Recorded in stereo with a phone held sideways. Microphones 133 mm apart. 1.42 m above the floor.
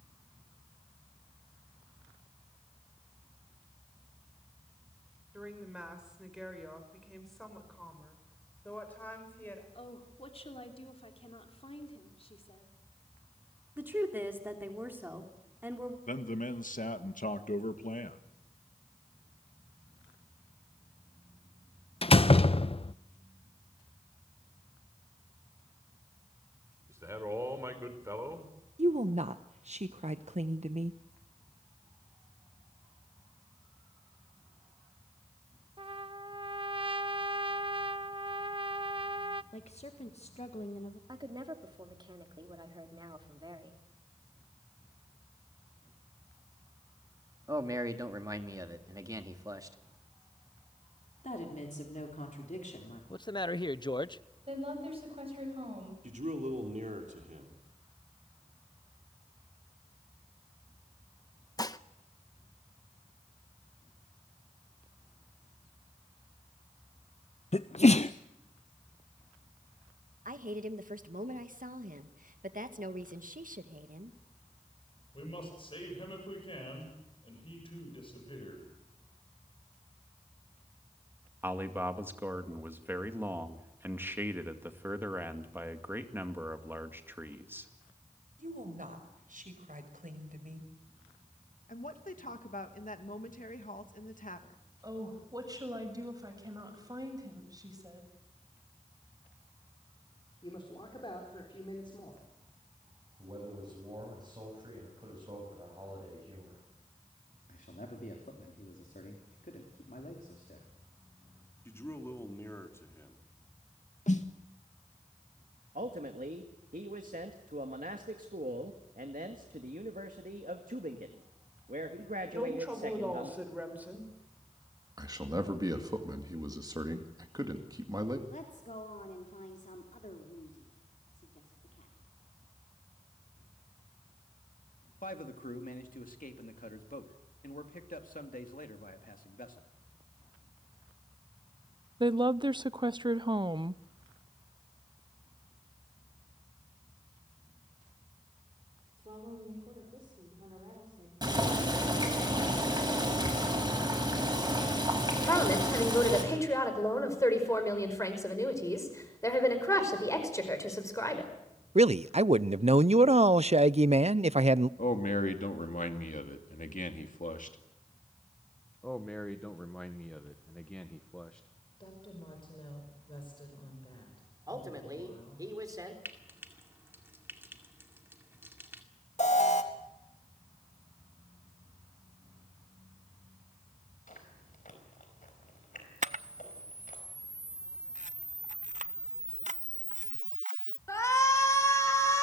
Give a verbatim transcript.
During the Mass, Negeryov became somewhat calmer, though at times he had... Oh, what shall I do if I cannot find him, she said. The truth is that they were so, and were... Then the men sat and talked over a plan. Is that all, my good fellow? You will not, she cried, clinging to me. Like serpents struggling in a... I could never perform mechanically what I heard now from Very. Oh, Mary, don't remind me of it. And again, he flushed. That admits of no contradiction, Michael. What's the matter here, George? They love their sequestered home. He drew a little nearer to him. I hated him the first moment I saw him, but that's no reason she should hate him. We must save him if we can, and he too disappeared. Ali Baba's garden was very long and shaded at the further end by a great number of large trees. You will not, she cried, clinging to me. And what do they talk about in that momentary halt in the tavern? Oh, what shall I do if I cannot find him, she said. We must walk about for a few minutes more. The weather was warm and sultry and put us off with a holiday humor. I shall never be a footman, he was asserting. I couldn't keep my legs so stiff. He drew a little nearer to him. Ultimately, he was sent to a monastic school and thence to the University of Tübingen, where he graduated no second. No trouble at all, said Remsen. I shall never be a footman, he was asserting. I couldn't keep my legs. Let's go on and find some other reason, suggested the captain. Five of the crew managed to escape in the cutter's boat and were picked up some days later by a passing vessel. They loved their sequestered home. Swallowing a quart of whiskey when a rattlesnake. Parliament having voted a patriotic loan of thirty-four million francs of annuities, there had been a crush at the Exchequer to subscribe it. Really, I wouldn't have known you at all, Shaggy Man, if I hadn't... Oh, Mary, don't remind me of it. And again he flushed. Oh, Mary, don't remind me of it. And again he flushed. Doctor Martineau rested on that. Ultimately, he was sent...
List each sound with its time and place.
5.3 s a woman speaking: 10° right (ahead or behind), 5.5 m; by 9.7 s 15° left (ahead or behind), 6 m
9.8 s a woman speaking: 45° left (ahead or behind), 3 m
13.8 s a woman speaking: 15° right (ahead or behind), 3 m
16.1 s a man speaking: 75° left (ahead or behind), 1.6 m
22.0 s a door slam: 45° left (ahead or behind), 0.5 m
26.9 s a man speaking: 20° right (ahead or behind), 4 m
28.8 s a woman speaking: 55° right (ahead or behind), 0.8 m
35.8 s a trumpet: 40° right (ahead or behind), 0.9 m
39.5 s a woman speaking: 55° left (ahead or behind), 1.5 m
41.1 s a woman speaking: 30° right (ahead or behind), 3 m
47.5 s a man speaking: 25° right (ahead or behind), 2 m
51.2 s a woman speaking: 65° left (ahead or behind), 3.5 m
53.1 s a man speaking: 35° left (ahead or behind), 0.7 m
54.5 s a woman speaking: 45° right (ahead or behind), 9.5 m
56.0 s a man speaking: 65° right (ahead or behind), 3.5 m
61.6 s dishes clattering: 30° left (ahead or behind), 0.8 m
67.5 s a sneeze: 55° left (ahead or behind), 0.6 m
70.2 s a woman speaking: 80° right, 1.8 m
75.1 s a man speaking: 40° left (ahead or behind), 8 m
81.4 s a man speaking: 15° right (ahead or behind), 2 m
88.4 s a woman speaking: 75° right (ahead or behind), 5.5 m
91.7 s a woman speaking: 75° left (ahead or behind), 2 m
94.8 s a woman speaking: 30° right (ahead or behind), 7 m
100.4 s a man speaking: 35° left (ahead or behind), 4 m
103.2 s a man speaking: 30° right (ahead or behind), 8 m
107.5 s a man speaking: 80° left, 3.5 m
111.7 s a man speaking: 20° left (ahead or behind), 3 m
114.1 s a snare drum: 60° left (ahead or behind), 1.9 m
115.8 s a man speaking: 85° right, 1.9 m
122.3 s a woman speaking: 10° right (ahead or behind), 5.5 m
125.0 s a man speaking: 30° right (ahead or behind), 2.5 m
128.3 s a woman speaking: 65° left (ahead or behind), 3 m
135.0 s a man speaking: 90° left, 2.5 m
142.0 s a woman speaking: 35° right (ahead or behind), 0.6 m
149.0 s a woman speaking: 35° right (ahead or behind), 5.5 m
151.2 s boiling: 30° right (ahead or behind), 7 m
155.2 s a woman speaking: 20° left (ahead or behind), 5 m
161.8 s a man speaking: 55° right (ahead or behind), 0.5 m
164.8 s a man speaking: 70° left (ahead or behind), 2 m
168.8 s a man speaking: 5° left (ahead or behind), 1.2 m
171.8 s a woman speaking: 35° left (ahead or behind), 5 m
174.5 s a man speaking: 25° right (ahead or behind), 4.5 m
176.1 s frying: 15° right (ahead or behind), 2 m
179.2 s an alarm: 60° left (ahead or behind), 2 m
184.1 s chewing: 75° left (ahead or behind), 4.5 m
186.0 s a camera shutter: 65° right (ahead or behind), 0.6 m
190.9 s a shout: 20° left (ahead or behind), 4.5 m